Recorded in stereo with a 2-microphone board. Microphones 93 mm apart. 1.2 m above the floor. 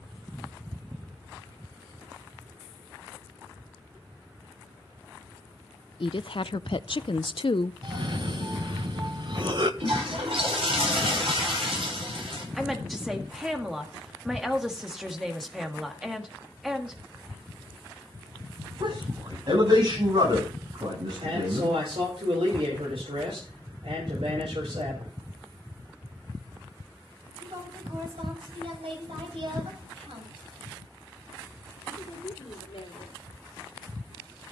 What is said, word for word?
Edith had her pet chickens, too. I meant to say Pamela. My eldest sister's name is Pamela, and, and... Elevation rudder, cried Mister And Damon. So I sought to alleviate her distress and to banish her sadness. It also corresponds to the young lady's idea of a count.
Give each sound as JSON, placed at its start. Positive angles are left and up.
{"t": 6.0, "sound": "a woman speaking", "side_deg": 65, "distance_m": 0.5}
{"t": 7.8, "sound": "a cough", "side_deg": -55, "distance_m": 1.3}
{"t": 9.8, "sound": "a toilet flushing", "side_deg": -85, "distance_m": 5.5}
{"t": 12.6, "sound": "a woman speaking", "side_deg": -5, "distance_m": 1.6}
{"t": 18.8, "sound": "a man speaking", "side_deg": -55, "distance_m": 9.0}
{"t": 21.2, "sound": "a man speaking", "side_deg": -80, "distance_m": 5.0}
{"t": 27.4, "sound": "a woman speaking", "side_deg": -75, "distance_m": 6.0}
{"t": 31.9, "sound": "a woman speaking", "side_deg": 85, "distance_m": 3.0}